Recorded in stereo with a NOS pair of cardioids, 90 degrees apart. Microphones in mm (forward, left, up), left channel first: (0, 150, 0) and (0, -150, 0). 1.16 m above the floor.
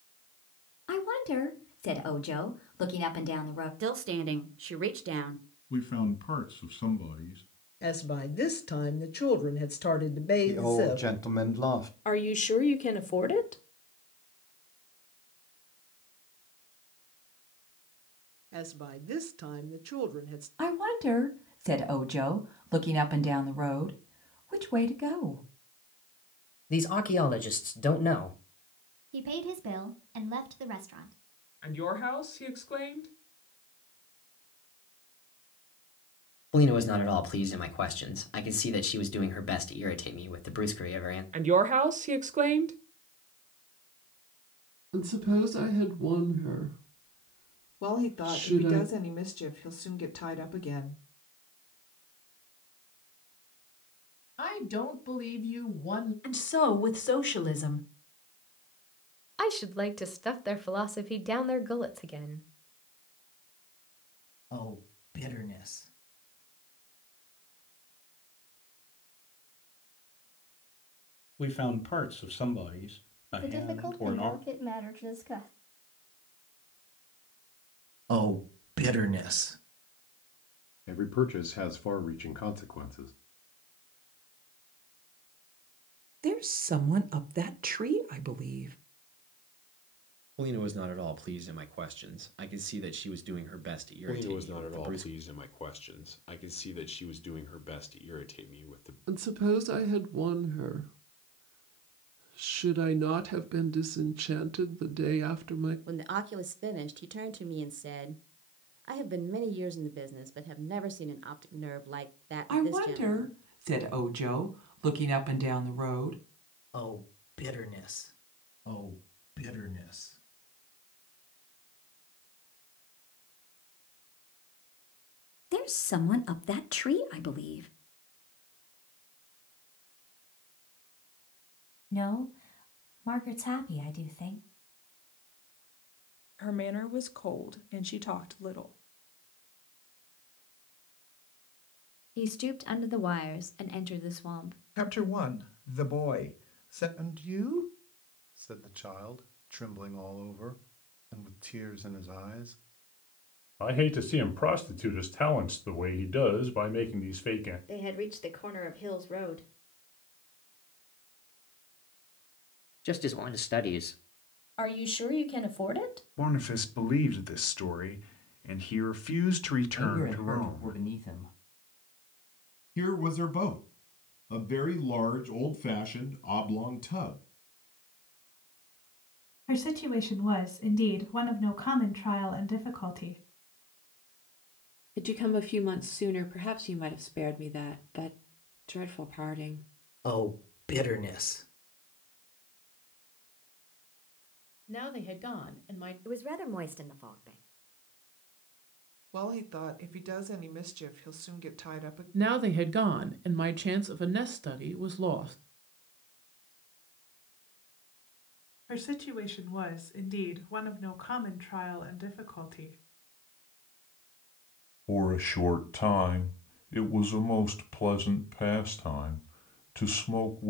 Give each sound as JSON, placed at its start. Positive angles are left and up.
{"t": 0.9, "sound": "a woman speaking", "azimuth_deg": 50, "distance_m": 0.7}
{"t": 3.8, "sound": "a woman speaking", "azimuth_deg": -50, "distance_m": 0.6}
{"t": 5.7, "sound": "a man speaking", "azimuth_deg": 30, "distance_m": 1.1}
{"t": 7.8, "sound": "a woman speaking", "azimuth_deg": 35, "distance_m": 0.9}
{"t": 10.5, "sound": "a man speaking", "azimuth_deg": 10, "distance_m": 0.8}
{"t": 12.1, "sound": "a woman speaking", "azimuth_deg": 25, "distance_m": 0.7}
{"t": 18.5, "sound": "a woman speaking", "azimuth_deg": -65, "distance_m": 0.6}
{"t": 20.6, "sound": "a woman speaking", "azimuth_deg": -5, "distance_m": 0.7}
{"t": 26.7, "sound": "a man speaking", "azimuth_deg": 30, "distance_m": 0.9}
{"t": 29.1, "sound": "a woman speaking", "azimuth_deg": -60, "distance_m": 0.9}
{"t": 31.6, "sound": "a woman speaking", "azimuth_deg": 35, "distance_m": 1.0}
{"t": 36.5, "sound": "a man speaking", "azimuth_deg": 50, "distance_m": 0.9}
{"t": 41.3, "sound": "a woman speaking", "azimuth_deg": -25, "distance_m": 0.6}
{"t": 44.9, "sound": "a woman speaking", "azimuth_deg": -65, "distance_m": 1.0}
{"t": 47.8, "sound": "a woman speaking", "azimuth_deg": 50, "distance_m": 0.7}
{"t": 54.4, "sound": "a woman speaking", "azimuth_deg": 30, "distance_m": 1.0}
{"t": 56.2, "sound": "a woman speaking", "azimuth_deg": 40, "distance_m": 0.9}
{"t": 59.4, "sound": "a woman speaking", "azimuth_deg": 0, "distance_m": 0.6}
{"t": 64.5, "sound": "a man speaking", "azimuth_deg": 30, "distance_m": 1.0}
{"t": 71.4, "sound": "a man speaking", "azimuth_deg": 20, "distance_m": 0.9}
{"t": 73.3, "sound": "a woman speaking", "azimuth_deg": 0, "distance_m": 0.7}
{"t": 78.1, "sound": "a man speaking", "azimuth_deg": -55, "distance_m": 0.8}
{"t": 80.9, "sound": "a man speaking", "azimuth_deg": 65, "distance_m": 0.6}
{"t": 86.2, "sound": "a woman speaking", "azimuth_deg": -30, "distance_m": 0.5}
{"t": 90.4, "sound": "a man speaking", "azimuth_deg": -40, "distance_m": 0.7}
{"t": 94.1, "sound": "a man speaking", "azimuth_deg": 20, "distance_m": 0.7}
{"t": 99.1, "sound": "a woman speaking", "azimuth_deg": -60, "distance_m": 0.5}
{"t": 105.9, "sound": "a woman speaking", "azimuth_deg": -40, "distance_m": 0.6}
{"t": 112.5, "sound": "a woman speaking", "azimuth_deg": -70, "distance_m": 1.0}
{"t": 116.7, "sound": "a man speaking", "azimuth_deg": 40, "distance_m": 0.9}
{"t": 118.7, "sound": "a man speaking", "azimuth_deg": 35, "distance_m": 1.1}
{"t": 125.5, "sound": "a woman speaking", "azimuth_deg": 50, "distance_m": 0.6}
{"t": 131.9, "sound": "a woman speaking", "azimuth_deg": 30, "distance_m": 1.1}
{"t": 136.4, "sound": "a woman speaking", "azimuth_deg": 45, "distance_m": 0.5}
{"t": 142.2, "sound": "a woman speaking", "azimuth_deg": 60, "distance_m": 0.7}
{"t": 144.8, "sound": "a woman speaking", "azimuth_deg": 70, "distance_m": 0.8}
{"t": 147.0, "sound": "a man speaking", "azimuth_deg": -5, "distance_m": 0.6}
{"t": 153.6, "sound": "a man speaking", "azimuth_deg": 30, "distance_m": 0.9}
{"t": 157.7, "sound": "a woman speaking", "azimuth_deg": 25, "distance_m": 0.8}
{"t": 162.8, "sound": "a man speaking", "azimuth_deg": 35, "distance_m": 0.6}
{"t": 164.6, "sound": "a woman speaking", "azimuth_deg": 15, "distance_m": 0.9}
{"t": 166.2, "sound": "a man speaking", "azimuth_deg": 55, "distance_m": 0.8}
{"t": 169.8, "sound": "a man speaking", "azimuth_deg": 30, "distance_m": 1.0}
{"t": 172.8, "sound": "a man speaking", "azimuth_deg": 30, "distance_m": 1.2}
{"t": 179.5, "sound": "a woman speaking", "azimuth_deg": 25, "distance_m": 1.1}
{"t": 185.0, "sound": "a woman speaking", "azimuth_deg": 25, "distance_m": 0.6}
{"t": 190.0, "sound": "a man speaking", "azimuth_deg": 30, "distance_m": 0.8}
{"t": 194.7, "sound": "a woman speaking", "azimuth_deg": 25, "distance_m": 0.9}
{"t": 196.1, "sound": "a woman speaking", "azimuth_deg": -5, "distance_m": 0.6}
{"t": 199.1, "sound": "a woman speaking", "azimuth_deg": -70, "distance_m": 0.8}
{"t": 202.1, "sound": "a woman speaking", "azimuth_deg": -35, "distance_m": 0.6}
{"t": 208.7, "sound": "a woman speaking", "azimuth_deg": 45, "distance_m": 1.0}
{"t": 214.9, "sound": "a man speaking", "azimuth_deg": 30, "distance_m": 0.9}